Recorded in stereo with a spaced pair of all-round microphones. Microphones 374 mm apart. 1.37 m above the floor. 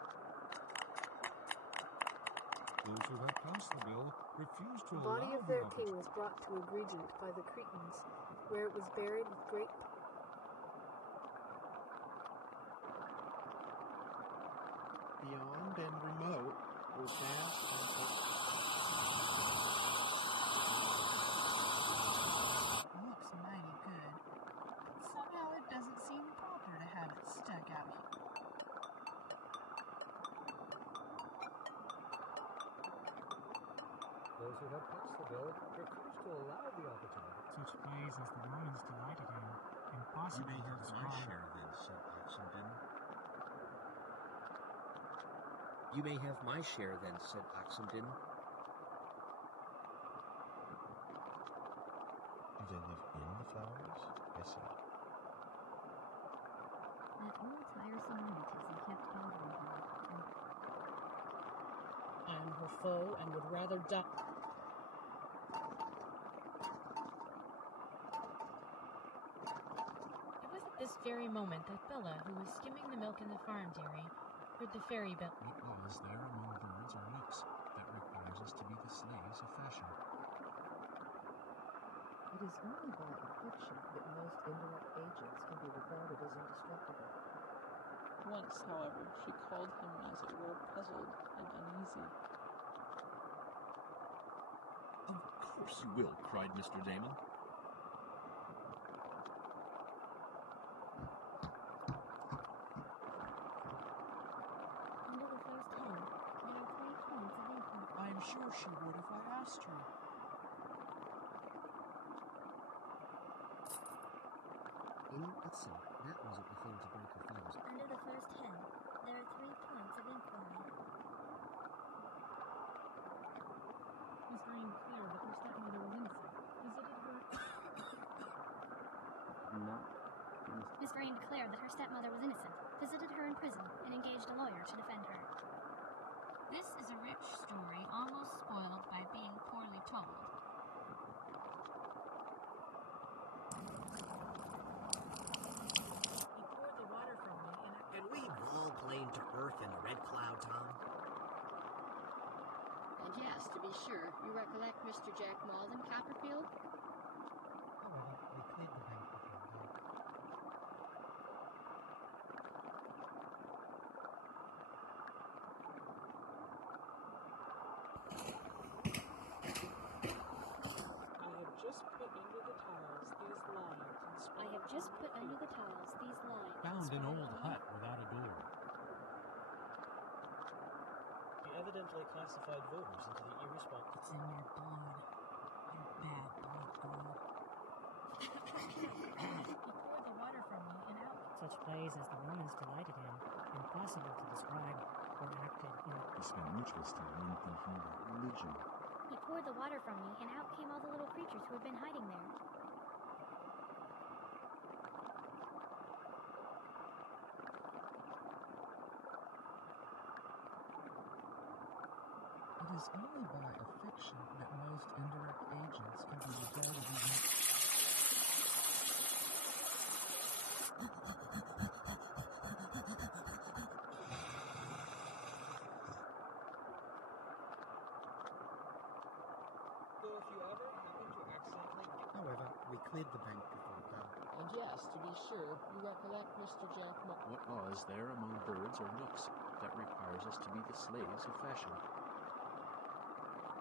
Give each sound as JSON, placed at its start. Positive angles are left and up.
{"t": 0.5, "sound": "a clap", "side_deg": 5}
{"t": 2.8, "sound": "a man speaking", "side_deg": -55}
{"t": 4.9, "sound": "a woman speaking", "side_deg": 5}
{"t": 15.2, "sound": "a woman speaking", "side_deg": 20}
{"t": 17.1, "sound": "a hair dryer", "side_deg": 15}
{"t": 22.9, "sound": "a woman speaking", "side_deg": 75}
{"t": 28.1, "sound": "a ringtone", "side_deg": -50}
{"t": 34.4, "sound": "a man speaking", "side_deg": 5}
{"t": 37.5, "sound": "a man speaking", "side_deg": 55}
{"t": 40.3, "sound": "a man speaking", "side_deg": 35}
{"t": 45.9, "sound": "a man speaking", "side_deg": -30}
{"t": 52.6, "sound": "a man speaking", "side_deg": -5}
{"t": 57.2, "sound": "a woman speaking", "side_deg": 60}
{"t": 62.3, "sound": "a woman speaking", "side_deg": 20}
{"t": 64.1, "sound": "knocking", "side_deg": -10}
{"t": 70.4, "sound": "a woman speaking", "side_deg": 0}
{"t": 75.4, "sound": "a man speaking", "side_deg": 50}
{"t": 82.3, "sound": "a woman speaking", "side_deg": 20}
{"t": 88.2, "sound": "a woman speaking", "side_deg": 15}
{"t": 95.1, "sound": "a man speaking", "side_deg": 80}
{"t": 101.0, "sound": "running footsteps", "side_deg": 40}
{"t": 105.1, "sound": "a woman speaking", "side_deg": 45}
{"t": 108.0, "sound": "a woman speaking", "side_deg": -80}
{"t": 113.7, "sound": "a dropped coin", "side_deg": 65}
{"t": 115.1, "sound": "a man speaking", "side_deg": 30}
{"t": 117.7, "sound": "a woman speaking", "side_deg": 30}
{"t": 124.3, "sound": "a woman speaking", "side_deg": -35}
{"t": 127.3, "sound": "a cough", "side_deg": 45}
{"t": 129.3, "sound": "a man speaking", "side_deg": 0}
{"t": 130.8, "sound": "a woman speaking", "side_deg": -60}
{"t": 136.5, "sound": "a woman speaking", "side_deg": 50}
{"t": 143.5, "sound": "dripping", "side_deg": 20}
{"t": 146.4, "sound": "a woman speaking", "side_deg": 40}
{"t": 147.9, "sound": "a man speaking", "side_deg": 40}
{"t": 153.0, "sound": "a woman speaking", "side_deg": -35}
{"t": 157.8, "sound": "a man speaking", "side_deg": 90}
{"t": 168.0, "sound": "footsteps", "side_deg": -25}
{"t": 171.2, "sound": "a woman speaking", "side_deg": -15}
{"t": 174.4, "sound": "a woman speaking", "side_deg": -20}
{"t": 176.6, "sound": "a man speaking", "side_deg": 75}
{"t": 181.4, "sound": "a man speaking", "side_deg": -20}
{"t": 183.9, "sound": "a woman speaking", "side_deg": 50}
{"t": 188.1, "sound": "throat clearing", "side_deg": 60}
{"t": 189.7, "sound": "a woman speaking", "side_deg": 70}
{"t": 191.4, "sound": "a man speaking", "side_deg": -20}
{"t": 196.2, "sound": "a man speaking", "side_deg": 40}
{"t": 199.1, "sound": "a woman speaking", "side_deg": 0}
{"t": 212.6, "sound": "a woman speaking", "side_deg": 35}
{"t": 216.2, "sound": "a running tap", "side_deg": 5}
{"t": 220.8, "sound": "breathing", "side_deg": -10}
{"t": 223.9, "sound": "a toilet flushing", "side_deg": 0}
{"t": 230.0, "sound": "a woman speaking", "side_deg": -20}
{"t": 232.1, "sound": "a man speaking", "side_deg": 35}
{"t": 234.3, "sound": "a woman speaking", "side_deg": -15}
{"t": 237.2, "sound": "a man speaking", "side_deg": 5}